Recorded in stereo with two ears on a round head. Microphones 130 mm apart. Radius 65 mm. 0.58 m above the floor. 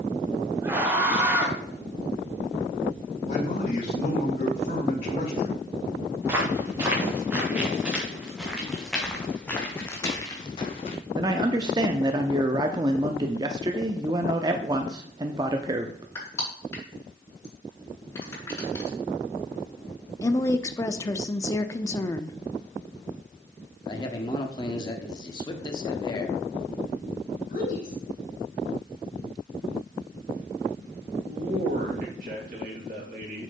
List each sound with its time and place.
0.6 s a scream: 15° right (ahead or behind), 2.5 m
3.2 s a man speaking: 45° left (ahead or behind), 3.5 m
6.2 s footsteps: 20° right (ahead or behind), 4.5 m; by 11.0 s 45° left (ahead or behind), 1.7 m
11.2 s a man speaking: 30° right (ahead or behind), 0.7 m
16.1 s crushing: 20° left (ahead or behind), 6 m
20.2 s a woman speaking: 20° left (ahead or behind), 0.6 m
23.9 s a man speaking: 30° left (ahead or behind), 1.3 m
27.4 s a woman speaking: 60° left (ahead or behind), 3.5 m
31.2 s a man speaking: 65° right (ahead or behind), 3.5 m